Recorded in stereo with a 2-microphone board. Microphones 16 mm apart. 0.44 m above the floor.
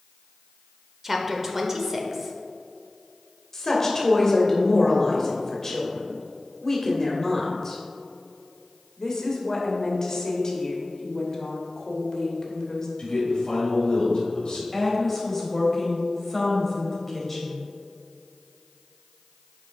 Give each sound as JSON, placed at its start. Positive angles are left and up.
{"t": 1.0, "sound": "a woman speaking", "side_deg": -10, "distance_m": 1.1}
{"t": 3.5, "sound": "a woman speaking", "side_deg": 20, "distance_m": 1.7}
{"t": 9.0, "sound": "a woman speaking", "side_deg": 30, "distance_m": 1.6}
{"t": 13.0, "sound": "a man speaking", "side_deg": 60, "distance_m": 1.9}
{"t": 14.7, "sound": "a woman speaking", "side_deg": 15, "distance_m": 2.5}